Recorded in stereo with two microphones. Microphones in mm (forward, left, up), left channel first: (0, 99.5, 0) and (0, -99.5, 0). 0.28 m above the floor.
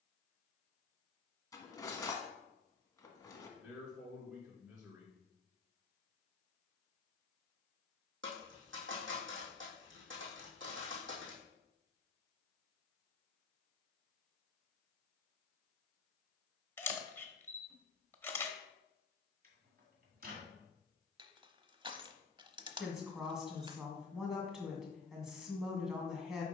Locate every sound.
1.5 s cutlery clinking: 15° left (ahead or behind), 1.4 m
3.6 s a man speaking: 5° right (ahead or behind), 3 m
8.2 s a dropped coin: 75° right (ahead or behind), 2.5 m
16.8 s a camera shutter: 10° left (ahead or behind), 1.0 m
19.4 s a microwave: 45° right (ahead or behind), 2.0 m
21.2 s crushing: 25° right (ahead or behind), 0.7 m
22.8 s a woman speaking: 5° right (ahead or behind), 2 m